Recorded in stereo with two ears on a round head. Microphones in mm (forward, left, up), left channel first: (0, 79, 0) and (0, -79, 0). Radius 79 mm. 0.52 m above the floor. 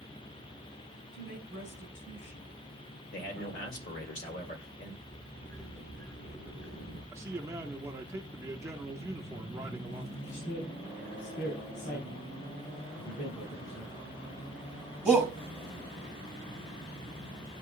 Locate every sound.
1.1 s a woman speaking: 75° left (ahead or behind), 4 m
3.1 s a man speaking: 50° left (ahead or behind), 2.0 m
5.0 s a sliding door: 85° left, 6 m
7.1 s a man speaking: 15° right (ahead or behind), 0.6 m
10.2 s a man speaking: 70° left (ahead or behind), 4.5 m
15.1 s a shout: centre (ahead or behind), 1.0 m